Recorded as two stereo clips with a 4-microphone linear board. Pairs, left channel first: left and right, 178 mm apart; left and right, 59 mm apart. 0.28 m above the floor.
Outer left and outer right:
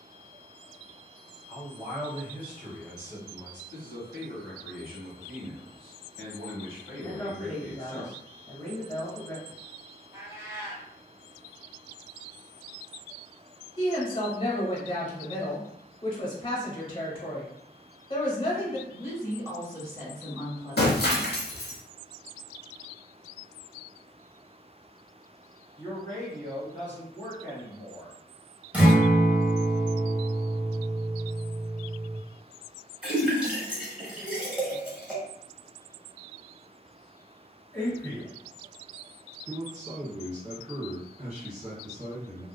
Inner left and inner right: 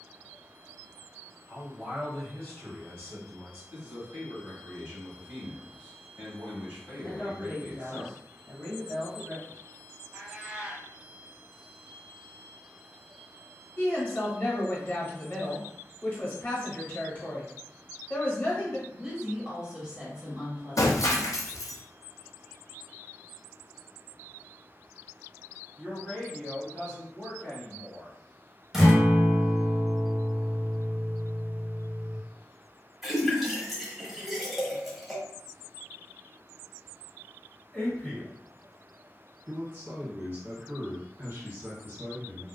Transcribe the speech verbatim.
How wild a history, I said to myself. This is a favorite recreation of the females, and one in which Faye will be greatly excelled. And ring the bell for breakfast. He himself never went down to the middle, which was passenger territory. There was nothing but... Lizzie also said some unpleasant things. Your radio doesn't work anymore. eight p m He looked sideways at her as she sat beside him.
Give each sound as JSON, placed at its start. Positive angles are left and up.
{"t": 1.5, "sound": "a man speaking", "side_deg": 25, "distance_m": 1.2}
{"t": 3.7, "sound": "a man speaking", "side_deg": -35, "distance_m": 1.5}
{"t": 7.0, "sound": "a woman speaking", "side_deg": 15, "distance_m": 1.4}
{"t": 10.1, "sound": "a cat meowing", "side_deg": -15, "distance_m": 1.0}
{"t": 13.8, "sound": "a woman speaking", "side_deg": 30, "distance_m": 1.0}
{"t": 18.9, "sound": "a woman speaking", "side_deg": -15, "distance_m": 1.1}
{"t": 20.8, "sound": "breaking glass", "side_deg": 70, "distance_m": 0.7}
{"t": 25.8, "sound": "a man speaking", "side_deg": 10, "distance_m": 1.6}
{"t": 28.7, "sound": "a guitar", "side_deg": -10, "distance_m": 0.8}
{"t": 33.0, "sound": "a splash", "side_deg": -5, "distance_m": 1.0}
{"t": 37.7, "sound": "a man speaking", "side_deg": 10, "distance_m": 2.0}
{"t": 39.5, "sound": "a man speaking", "side_deg": -45, "distance_m": 1.6}